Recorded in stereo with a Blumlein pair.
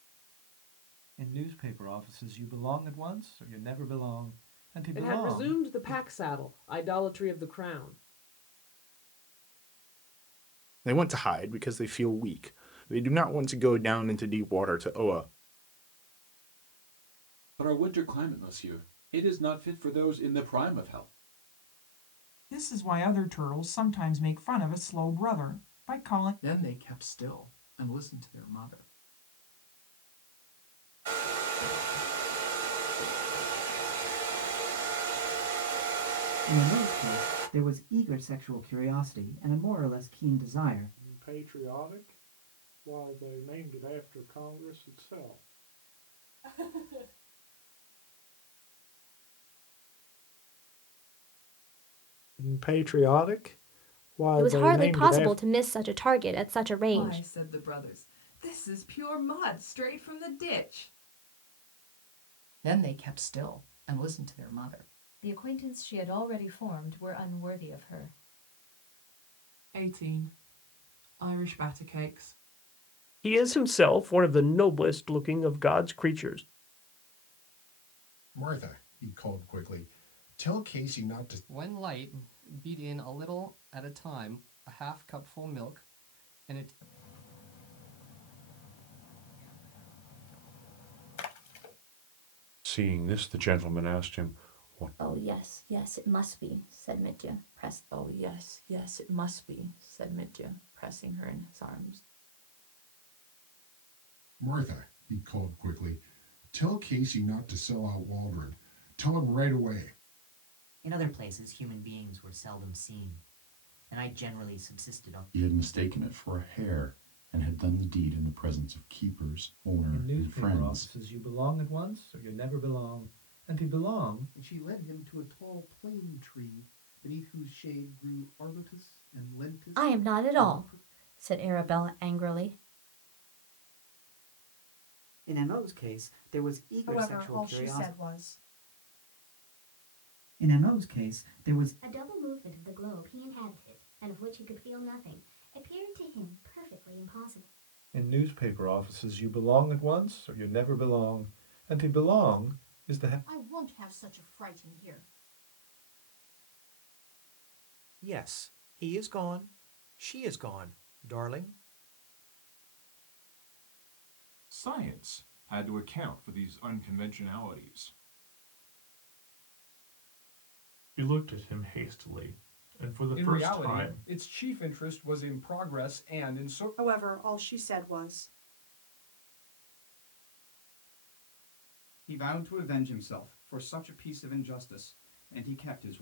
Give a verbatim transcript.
In newspaper offices, you belong at once, or you never belong. And to belong... It had resumed the pack saddle, idolatry of the crown. They want to hide because they feel weak. They do not want to go down into deep water to Oa. But our winter climate, monsieur, it is not fit for those in the prime of health. This is why other turtles sometimes make fun of a slow brother by calling... Then they kept still and listened to their mother. In another case, there was eager sexual curiosity and a more or less keen desire. Patriotic? Why, they named it after Congress itself. Patriotic? Why, it was hardly possible to miss such a target at such a range. Why, said the brothers, this is pure mud, straight from the ditch. Then they kept still and listened to their mother. The acquaintance she had already formed were unworthy of her. eighteen. Irish batter cakes. He is himself one of the noblest looking of God's creatures. Martha, he called quickly, tell Casey not to... When light, beat in a little at a time, a half cupful milk, and it... Seeing this, the gentleman asked him, what? Oh, yes, yes, it must be, said Mitya, pressed. Oh, yes, yes, it must be, said Mitya, pressing her in his arms. Martha, he called quickly, tell Casey not to sell out Waldron. Tell him right away. In other places, human beings were seldom seen, and I generally subsisted on... He had mistaken it for a hare, and had done the deed in the presence of keepers, owner, in and friends. In offices, you belong at once, or you never belong. And to belong... And she led him to a tall plane tree, beneath whose shade grew arbutus and lentus... I am not at all, said Arabella angrily. In Ano's case, there was eager However, sexual all curiosity. She said was... In Ano's case, there was... A double movement of the globe he inhabited, and of which he could feel nothing, appeared to him perfectly impossible. In newspaper offices, you belong at once, or you never belong. And to belong is the... I won't have such a fright in here. Yes, he is gone. She is gone, darling. Science had to account for these unconventionalities. He looked at him hastily, and for the in first reality, time... its chief interest was in progress and in so... However, all she said was... He vowed to avenge himself for such a piece of injustice, and he kept his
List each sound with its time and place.
1.2 s a man speaking: 45° right, 1.0 m
5.0 s a woman speaking: 35° left, 0.6 m
10.8 s a man speaking: 5° right, 0.5 m
17.6 s a man speaking: 70° right, 0.6 m
22.5 s a woman speaking: 45° left, 1.0 m
26.4 s a woman speaking: 70° left, 1.8 m
31.1 s a hair dryer: 65° right, 1.3 m
36.5 s a man speaking: 60° right, 1.6 m
41.0 s a man speaking: 60° right, 0.7 m
46.4 s laughter: 70° right, 1.7 m
52.4 s a man speaking: 30° left, 0.6 m
54.4 s a woman speaking: 20° right, 0.6 m
56.9 s a woman speaking: 65° left, 1.7 m
62.6 s a woman speaking: 55° right, 1.2 m
65.2 s a woman speaking: 65° left, 1.4 m
69.7 s a woman speaking: 65° right, 1.9 m
73.2 s a man speaking: 10° left, 0.6 m
78.3 s a man speaking: 65° left, 1.2 m
81.5 s a man speaking: 30° right, 0.9 m
86.8 s a splash: 60° left, 1.1 m
92.7 s a man speaking: 40° right, 0.8 m
95.0 s a woman speaking: 65° right, 1.3 m
97.9 s a woman speaking: 60° right, 1.0 m
104.4 s a man speaking: 65° right, 2 m
110.8 s a man speaking: 70° right, 1.7 m
115.3 s a man speaking: 65° right, 1.6 m
119.9 s a man speaking: 65° right, 1.9 m
124.3 s a man speaking: 65° left, 1.8 m
129.8 s a woman speaking: 45° right, 0.9 m
135.3 s a man speaking: 60° right, 0.8 m
136.9 s a woman speaking: 65° left, 1.3 m
140.4 s a man speaking: 65° right, 2 m
141.8 s a woman speaking: 70° right, 1.9 m
147.9 s a man speaking: 65° right, 1.2 m
153.3 s a woman speaking: 65° right, 1.7 m
158.0 s a man speaking: 40° right, 0.7 m
164.5 s a man speaking: 60° right, 1.4 m
171.0 s a man speaking: 70° right, 1.8 m
173.1 s a man speaking: 70° left, 1.3 m
176.8 s a woman speaking: 65° right, 0.8 m
182.1 s a man speaking: 65° left, 1.7 m